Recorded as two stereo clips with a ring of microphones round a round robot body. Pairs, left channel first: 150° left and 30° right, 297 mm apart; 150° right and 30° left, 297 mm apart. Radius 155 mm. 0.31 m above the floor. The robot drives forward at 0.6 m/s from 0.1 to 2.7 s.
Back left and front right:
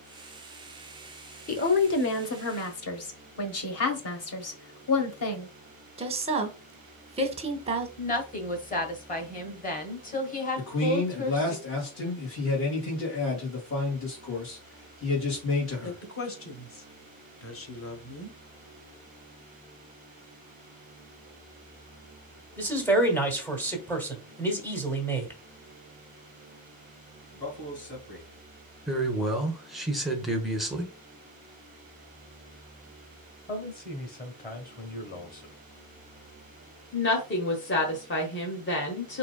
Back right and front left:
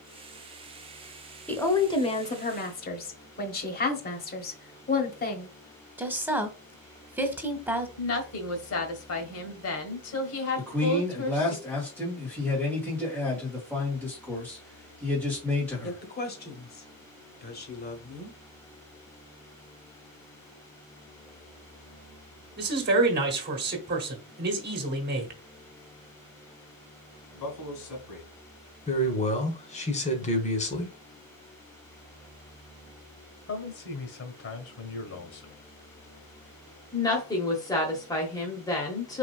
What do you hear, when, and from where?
1.5 s a woman speaking: 130° left, 1.0 m; by 5.5 s 160° left, 1.4 m
6.0 s a woman speaking: 40° right, 0.8 m
8.0 s a woman speaking: 155° right, 1.5 m
10.6 s a man speaking: 130° left, 2.0 m
15.8 s a woman speaking: 165° left, 1.4 m
22.6 s a man speaking: 70° left, 1.5 m
27.3 s a man speaking: 165° right, 2.5 m
28.9 s a man speaking: 120° right, 1.2 m
33.5 s a man speaking: 165° right, 1.6 m
36.9 s a woman speaking: 140° left, 1.3 m